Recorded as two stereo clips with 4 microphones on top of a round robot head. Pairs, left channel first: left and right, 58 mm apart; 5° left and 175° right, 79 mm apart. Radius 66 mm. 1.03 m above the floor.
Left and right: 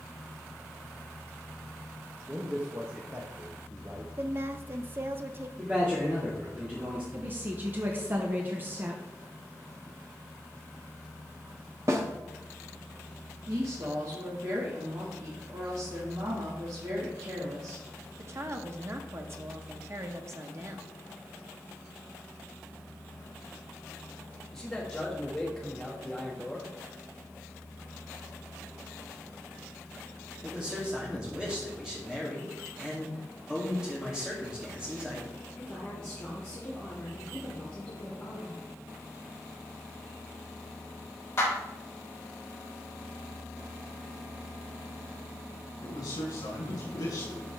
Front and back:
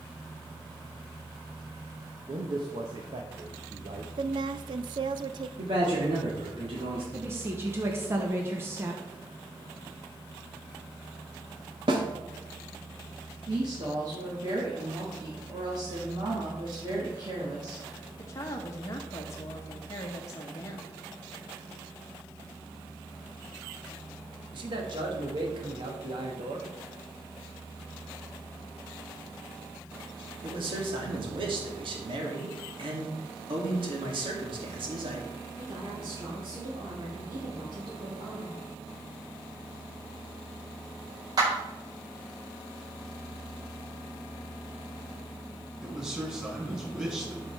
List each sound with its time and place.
2.3 s a man speaking: 150° right, 0.9 m
4.2 s a woman speaking: 145° right, 0.5 m
5.6 s a man speaking: 155° right, 2.0 m
7.1 s a woman speaking: 130° right, 1.0 m
11.9 s a snare drum: 140° right, 1.1 m
13.5 s a woman speaking: 135° right, 1.8 m
18.2 s a woman speaking: 50° right, 1.2 m
24.5 s a man speaking: 175° left, 1.8 m
30.4 s a man speaking: 170° right, 2.5 m
35.6 s a woman speaking: 160° left, 2.5 m
41.4 s a clap: 150° left, 4 m
45.8 s a man speaking: 105° left, 4.5 m